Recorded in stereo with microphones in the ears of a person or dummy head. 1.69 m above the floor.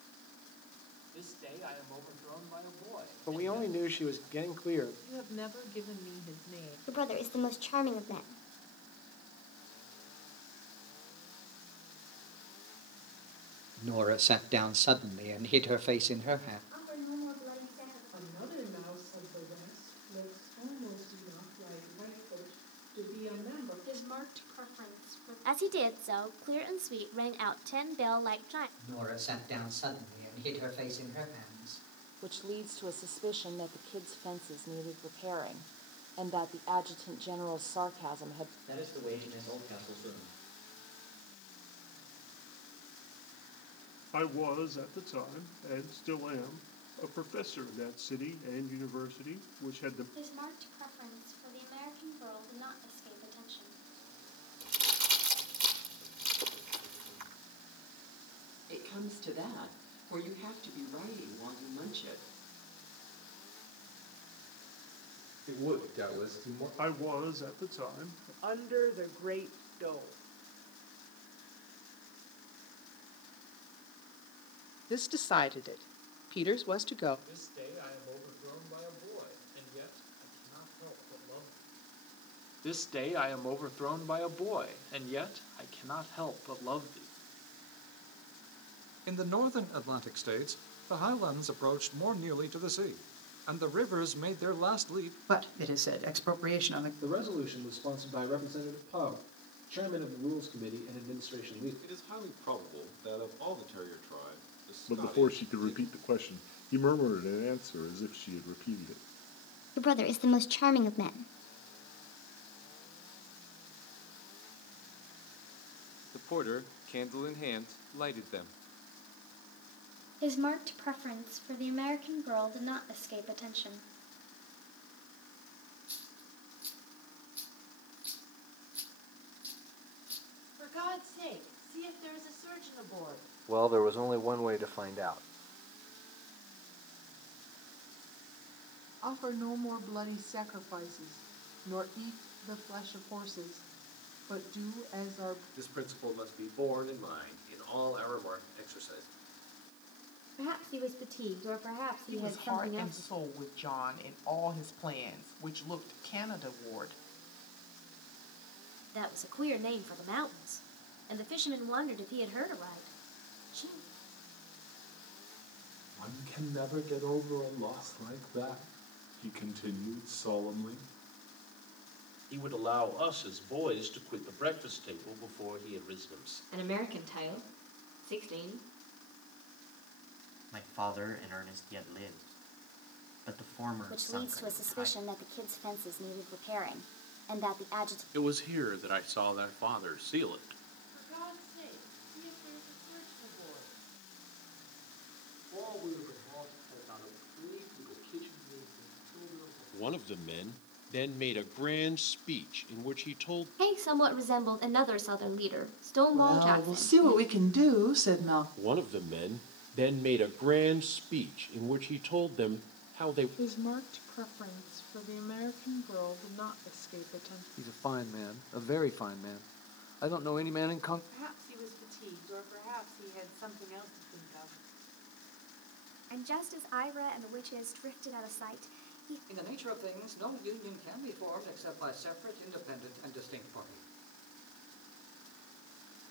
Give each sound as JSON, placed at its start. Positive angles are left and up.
{"t": 1.1, "sound": "a man speaking", "side_deg": -40, "distance_m": 6.0}
{"t": 3.3, "sound": "a man speaking", "side_deg": 15, "distance_m": 1.3}
{"t": 5.0, "sound": "a woman speaking", "side_deg": 10, "distance_m": 1.5}
{"t": 6.9, "sound": "a woman speaking", "side_deg": 40, "distance_m": 1.2}
{"t": 13.8, "sound": "a man speaking", "side_deg": -40, "distance_m": 1.4}
{"t": 16.7, "sound": "a woman speaking", "side_deg": -50, "distance_m": 9.5}
{"t": 18.1, "sound": "a woman speaking", "side_deg": -60, "distance_m": 9.0}
{"t": 23.9, "sound": "a woman speaking", "side_deg": -35, "distance_m": 5.5}
{"t": 25.4, "sound": "a woman speaking", "side_deg": -55, "distance_m": 0.9}
{"t": 28.8, "sound": "a man speaking", "side_deg": -55, "distance_m": 8.5}
{"t": 32.2, "sound": "a woman speaking", "side_deg": -30, "distance_m": 0.7}
{"t": 38.7, "sound": "a man speaking", "side_deg": -55, "distance_m": 6.5}
{"t": 44.1, "sound": "a man speaking", "side_deg": 55, "distance_m": 1.3}
{"t": 50.1, "sound": "a woman speaking", "side_deg": -35, "distance_m": 5.5}
{"t": 54.6, "sound": "a crack", "side_deg": -45, "distance_m": 6.5}
{"t": 58.7, "sound": "a woman speaking", "side_deg": -60, "distance_m": 8.5}
{"t": 65.5, "sound": "a man speaking", "side_deg": -60, "distance_m": 4.5}
{"t": 66.8, "sound": "a man speaking", "side_deg": -20, "distance_m": 1.9}
{"t": 68.4, "sound": "a woman speaking", "side_deg": -40, "distance_m": 0.8}
{"t": 74.9, "sound": "a woman speaking", "side_deg": 25, "distance_m": 0.8}
{"t": 77.3, "sound": "a man speaking", "side_deg": -50, "distance_m": 8.0}
{"t": 82.6, "sound": "a man speaking", "side_deg": 5, "distance_m": 1.4}
{"t": 89.1, "sound": "a man speaking", "side_deg": -80, "distance_m": 1.3}
{"t": 95.3, "sound": "a man speaking", "side_deg": -80, "distance_m": 1.8}
{"t": 97.0, "sound": "a man speaking", "side_deg": -40, "distance_m": 4.0}
{"t": 101.8, "sound": "a man speaking", "side_deg": -70, "distance_m": 3.5}
{"t": 104.9, "sound": "a man speaking", "side_deg": 55, "distance_m": 0.7}
{"t": 109.8, "sound": "a woman speaking", "side_deg": 60, "distance_m": 0.9}
{"t": 116.1, "sound": "a man speaking", "side_deg": 50, "distance_m": 0.8}
{"t": 120.2, "sound": "a woman speaking", "side_deg": -40, "distance_m": 3.5}
{"t": 125.9, "sound": "a dropped coin", "side_deg": -5, "distance_m": 1.8}
{"t": 130.6, "sound": "a woman speaking", "side_deg": -75, "distance_m": 5.0}
{"t": 133.5, "sound": "a man speaking", "side_deg": -15, "distance_m": 0.7}
{"t": 139.0, "sound": "a woman speaking", "side_deg": -20, "distance_m": 2.0}
{"t": 145.6, "sound": "a man speaking", "side_deg": -80, "distance_m": 3.5}
{"t": 150.4, "sound": "a woman speaking", "side_deg": -20, "distance_m": 1.9}
{"t": 152.1, "sound": "a woman speaking", "side_deg": 25, "distance_m": 1.5}
{"t": 158.9, "sound": "a woman speaking", "side_deg": -70, "distance_m": 2.0}
{"t": 165.9, "sound": "a man speaking", "side_deg": -75, "distance_m": 5.5}
{"t": 172.3, "sound": "a man speaking", "side_deg": -35, "distance_m": 4.0}
{"t": 176.5, "sound": "a woman speaking", "side_deg": -75, "distance_m": 3.5}
{"t": 180.5, "sound": "a man speaking", "side_deg": -15, "distance_m": 3.0}
{"t": 183.9, "sound": "a woman speaking", "side_deg": -20, "distance_m": 1.5}
{"t": 188.1, "sound": "a man speaking", "side_deg": -45, "distance_m": 0.8}
{"t": 190.9, "sound": "a woman speaking", "side_deg": -75, "distance_m": 6.0}
{"t": 195.5, "sound": "a man speaking", "side_deg": -25, "distance_m": 6.0}
{"t": 199.7, "sound": "a man speaking", "side_deg": 40, "distance_m": 0.8}
{"t": 203.6, "sound": "a woman speaking", "side_deg": -80, "distance_m": 1.7}
{"t": 206.1, "sound": "a woman speaking", "side_deg": -70, "distance_m": 2.5}
{"t": 208.6, "sound": "a man speaking", "side_deg": -45, "distance_m": 0.7}
{"t": 213.4, "sound": "a woman speaking", "side_deg": 60, "distance_m": 1.3}
{"t": 217.6, "sound": "a man speaking", "side_deg": 20, "distance_m": 0.7}
{"t": 221.1, "sound": "a woman speaking", "side_deg": -55, "distance_m": 4.5}
{"t": 226.1, "sound": "a woman speaking", "side_deg": -50, "distance_m": 1.0}
{"t": 229.3, "sound": "a man speaking", "side_deg": -85, "distance_m": 4.5}